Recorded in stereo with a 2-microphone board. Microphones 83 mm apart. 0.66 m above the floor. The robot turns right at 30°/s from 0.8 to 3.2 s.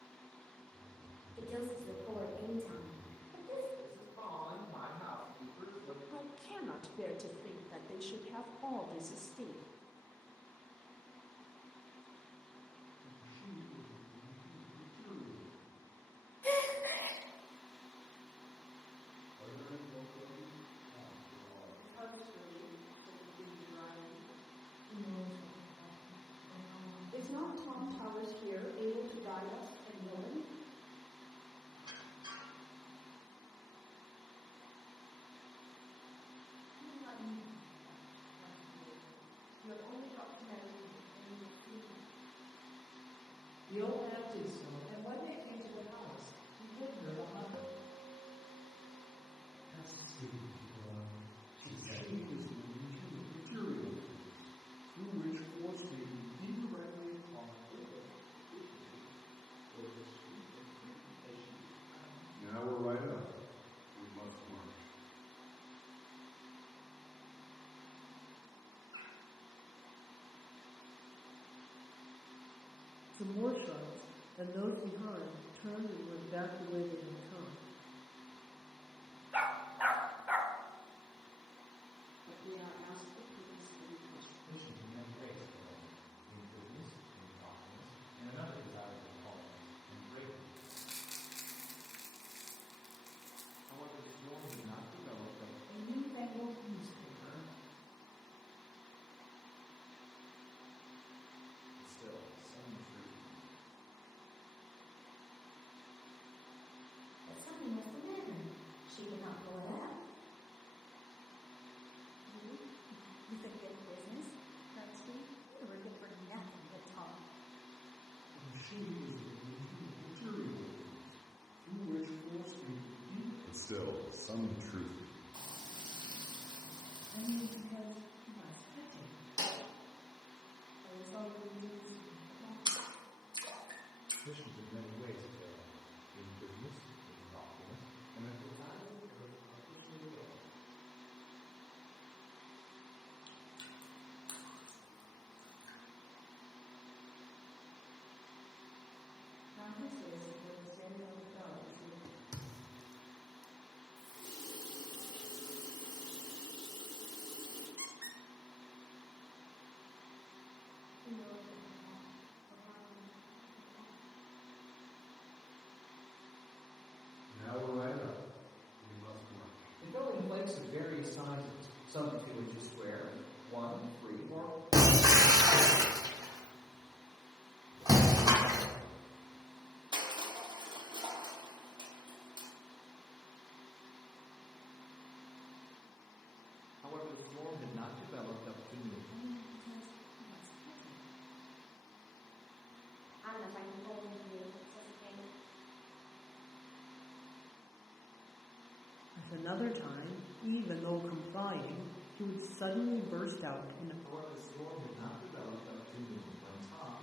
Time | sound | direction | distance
1.4 | a woman speaking | 175° left | 2 m
3.8 | a woman speaking | 60° left (ahead or behind) | 2.5 m
6.1 | a woman speaking | 5° left (ahead or behind) | 0.6 m
13.0 | a man speaking | 45° left (ahead or behind) | 1.0 m
16.4 | a gasp | 20° left (ahead or behind) | 0.7 m
19.4 | a man speaking | 45° left (ahead or behind) | 1.6 m
21.8 | a woman speaking | 25° right (ahead or behind) | 1.4 m
24.9 | a woman speaking | centre (ahead or behind) | 2.5 m
27.1 | a woman speaking | 55° right (ahead or behind) | 2.5 m
31.7 | a squeak | 70° right (ahead or behind) | 1.7 m
36.8 | a woman speaking | 20° right (ahead or behind) | 1.3 m
43.7 | a woman speaking | 40° left (ahead or behind) | 1.4 m
47.5 | a guitar | 65° right (ahead or behind) | 0.5 m
49.7 | a man speaking | 10° right (ahead or behind) | 2 m
51.6 | a man speaking | 40° right (ahead or behind) | 1.1 m
57.7 | a man speaking | 5° left (ahead or behind) | 1.8 m
62.4 | a man speaking | 15° left (ahead or behind) | 1.4 m
68.9 | a bird | 70° right (ahead or behind) | 0.6 m
73.1 | a woman speaking | 25° right (ahead or behind) | 0.5 m
79.3 | a dog barking | 15° right (ahead or behind) | 0.6 m
82.2 | a woman speaking | 70° right (ahead or behind) | 1.4 m
84.5 | a man speaking | 65° left (ahead or behind) | 2.5 m
90.6 | crumpling | centre (ahead or behind) | 0.7 m
93.7 | a man speaking | 15° left (ahead or behind) | 1.1 m
95.7 | a woman speaking | 60° left (ahead or behind) | 2.5 m
101.8 | a man speaking | 5° right (ahead or behind) | 1.8 m
107.3 | a woman speaking | 70° left (ahead or behind) | 2 m
112.3 | a woman speaking | 35° left (ahead or behind) | 0.7 m
118.3 | a man speaking | 40° right (ahead or behind) | 1.4 m
123.5 | a man speaking | 40° right (ahead or behind) | 0.7 m
125.3 | frying | 70° right (ahead or behind) | 1.0 m
127.1 | a woman speaking | 20° right (ahead or behind) | 1.2 m
129.4 | a snare drum | 50° left (ahead or behind) | 1.5 m
130.8 | a woman speaking | 35° right (ahead or behind) | 1.1 m
132.7 | a splash | 65° right (ahead or behind) | 0.7 m
134.2 | a man speaking | 50° left (ahead or behind) | 2.5 m
138.4 | a man speaking | 25° left (ahead or behind) | 1.8 m
143.3 | chewing | 70° left (ahead or behind) | 1.0 m
149.6 | a woman speaking | 35° left (ahead or behind) | 1.3 m
152.1 | a crack | 50° right (ahead or behind) | 0.6 m
154.0 | a running tap | 65° left (ahead or behind) | 1.8 m
157.8 | a squeak | 25° right (ahead or behind) | 0.5 m
161.0 | a woman speaking | 65° right (ahead or behind) | 2 m
167.3 | a man speaking | 15° left (ahead or behind) | 1.5 m
169.8 | a man speaking | 70° right (ahead or behind) | 1.9 m
174.7 | breaking glass | 50° right (ahead or behind) | 1.1 m
179.9 | crushing | 65° right (ahead or behind) | 0.8 m
186.8 | a man speaking | 15° right (ahead or behind) | 0.7 m
189.1 | a woman speaking | 30° left (ahead or behind) | 0.7 m
193.2 | a woman speaking | 10° left (ahead or behind) | 1.1 m
199.2 | a woman speaking | 35° left (ahead or behind) | 0.5 m
204.0 | a man speaking | 45° left (ahead or behind) | 1.6 m